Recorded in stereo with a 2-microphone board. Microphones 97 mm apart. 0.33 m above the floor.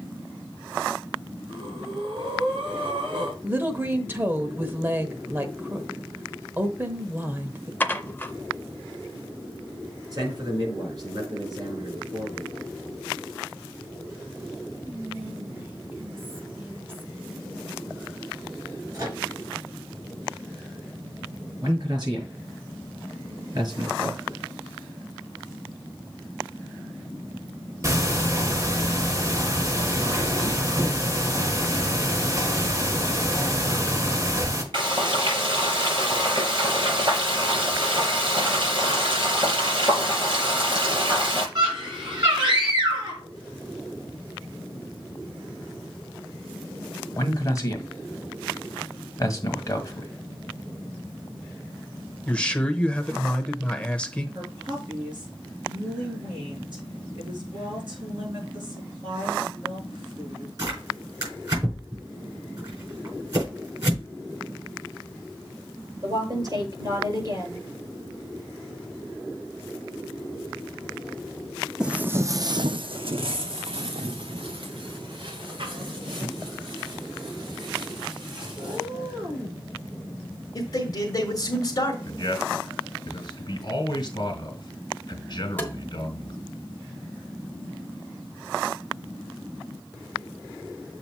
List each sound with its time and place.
1.5 s breathing: 50° right (ahead or behind), 4 m
3.4 s a woman speaking: 20° right (ahead or behind), 1.0 m
7.8 s dishes clattering: 20° left (ahead or behind), 0.5 m
10.1 s a man speaking: 45° right (ahead or behind), 3.5 m
14.8 s whispering: 25° right (ahead or behind), 2.5 m
18.9 s a microwave: 35° right (ahead or behind), 3.5 m
21.6 s a man speaking: 45° right (ahead or behind), 5 m
27.8 s ticking: 35° right (ahead or behind), 1.3 m
34.7 s frying: 55° right (ahead or behind), 5 m
41.5 s a scream: 50° right (ahead or behind), 4.5 m
47.2 s a man speaking: 35° left (ahead or behind), 1.6 m
52.3 s a man speaking: 10° left (ahead or behind), 1.0 m
54.4 s a woman speaking: 50° right (ahead or behind), 5.5 m
60.6 s tearing paper: 35° right (ahead or behind), 5 m
66.0 s a woman speaking: 40° right (ahead or behind), 5.5 m
71.8 s footsteps: 10° right (ahead or behind), 0.7 m; by 78.8 s 50° right (ahead or behind), 4.5 m
78.6 s a cat meowing: 40° right (ahead or behind), 4 m
80.5 s a man speaking: 40° left (ahead or behind), 1.7 m
82.0 s a man speaking: 50° left (ahead or behind), 2 m
85.6 s tapping: 20° left (ahead or behind), 1.3 m